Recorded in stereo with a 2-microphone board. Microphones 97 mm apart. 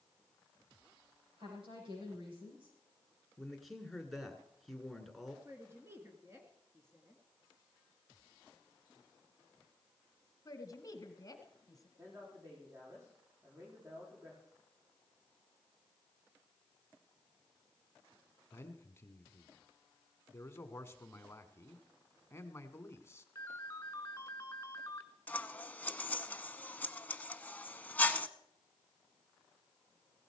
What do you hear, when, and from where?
1.4 s a woman speaking: 60° right (ahead or behind), 8 m
3.4 s a man speaking: centre (ahead or behind), 2.0 m
5.5 s a woman speaking: 25° right (ahead or behind), 2.5 m
10.4 s a woman speaking: 35° left (ahead or behind), 1.3 m
12.0 s a woman speaking: 35° right (ahead or behind), 9.5 m
18.5 s a man speaking: 25° left (ahead or behind), 1.1 m
23.4 s a ringtone: 30° left (ahead or behind), 1.2 m
25.3 s scissors: 15° left (ahead or behind), 0.7 m